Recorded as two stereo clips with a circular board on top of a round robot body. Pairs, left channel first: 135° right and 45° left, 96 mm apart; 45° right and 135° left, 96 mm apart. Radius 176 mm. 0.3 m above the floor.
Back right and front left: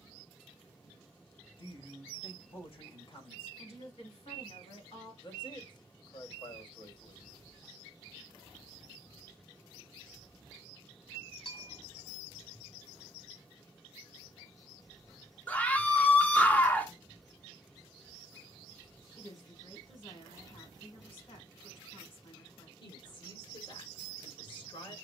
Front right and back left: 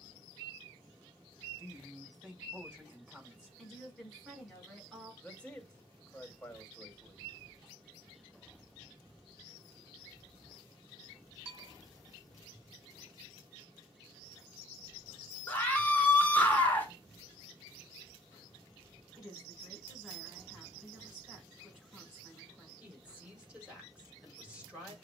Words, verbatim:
Do you think poetry in comments? And you have been fretting over it all. That's it, cried Philo joyfully. It is the great desire I have for your respect which prompts my request. He accedes to that, and would strive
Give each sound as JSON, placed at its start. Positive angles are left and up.
{"t": 1.6, "sound": "a man speaking", "azimuth_deg": -145, "distance_m": 3.5}
{"t": 3.6, "sound": "a woman speaking", "azimuth_deg": -140, "distance_m": 3.5}
{"t": 5.2, "sound": "a man speaking", "azimuth_deg": -120, "distance_m": 1.7}
{"t": 11.4, "sound": "a bell", "azimuth_deg": -155, "distance_m": 3.5}
{"t": 15.5, "sound": "a scream", "azimuth_deg": -85, "distance_m": 1.4}
{"t": 19.2, "sound": "a woman speaking", "azimuth_deg": -140, "distance_m": 3.5}
{"t": 22.8, "sound": "a woman speaking", "azimuth_deg": -150, "distance_m": 2.5}